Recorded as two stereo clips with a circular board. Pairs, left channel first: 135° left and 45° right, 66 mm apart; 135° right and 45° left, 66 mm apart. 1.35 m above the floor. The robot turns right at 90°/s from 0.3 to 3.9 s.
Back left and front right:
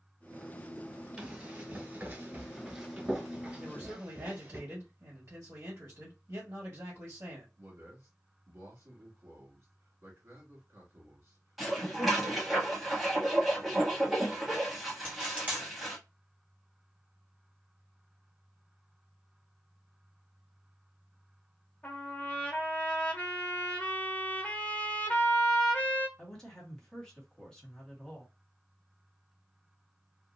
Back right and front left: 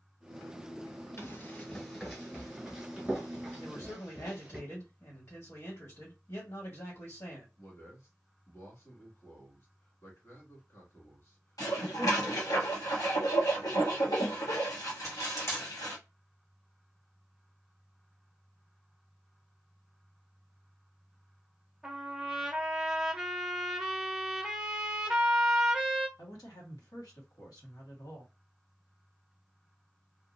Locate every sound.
1.2 s running footsteps: 115° right, 1.6 m; by 4.6 s 25° right, 1.5 m
3.6 s a man speaking: 120° right, 1.8 m; by 7.5 s 90° right, 1.8 m
7.6 s a man speaking: 85° right, 1.8 m
11.6 s dishes clattering: 135° right, 1.3 m
15.1 s a dropped coin: 105° right, 1.8 m
21.8 s a trumpet: 125° left, 0.8 m
26.2 s a woman speaking: 145° right, 1.7 m